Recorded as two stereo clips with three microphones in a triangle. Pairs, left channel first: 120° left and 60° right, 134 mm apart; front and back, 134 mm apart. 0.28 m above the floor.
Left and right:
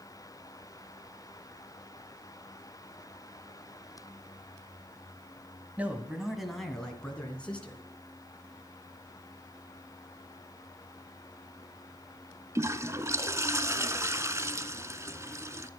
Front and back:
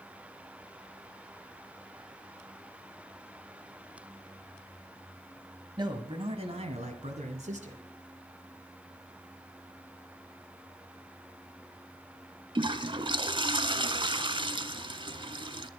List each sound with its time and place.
5.8 s a man speaking: 135° right, 1.3 m; by 7.8 s 160° right, 2.5 m
12.6 s a toilet flushing: 125° right, 0.6 m